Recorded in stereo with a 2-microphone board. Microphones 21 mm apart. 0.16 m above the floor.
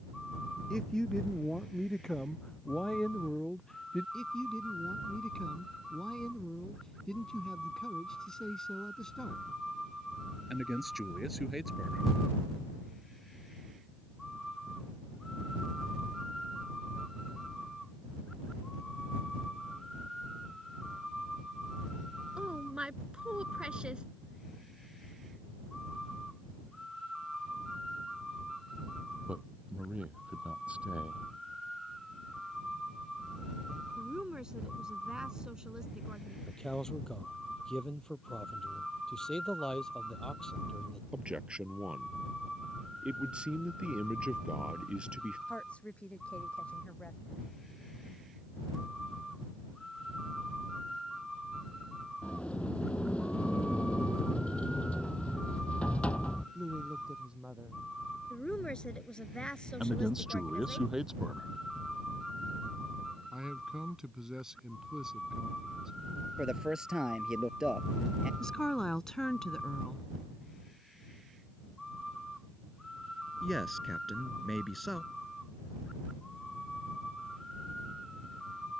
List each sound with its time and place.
0.7 s a man speaking: 25° left (ahead or behind)
4.1 s a man speaking: 30° left (ahead or behind)
10.5 s a man speaking: 5° right (ahead or behind)
22.4 s a woman speaking: 50° right (ahead or behind)
29.3 s a man speaking: 70° right (ahead or behind)
34.0 s a woman speaking: 35° right (ahead or behind)
36.5 s a man speaking: 25° left (ahead or behind)
41.1 s a man speaking: 55° right (ahead or behind)
45.5 s a woman speaking: 70° left (ahead or behind)
52.2 s a sliding door: 75° left (ahead or behind)
56.5 s a woman speaking: 45° right (ahead or behind)
58.3 s a woman speaking: 40° left (ahead or behind)
59.8 s a man speaking: 25° right (ahead or behind)
63.3 s a man speaking: 25° right (ahead or behind)
66.4 s a man speaking: 30° right (ahead or behind)
68.4 s a woman speaking: 25° left (ahead or behind)
73.4 s a man speaking: 5° left (ahead or behind)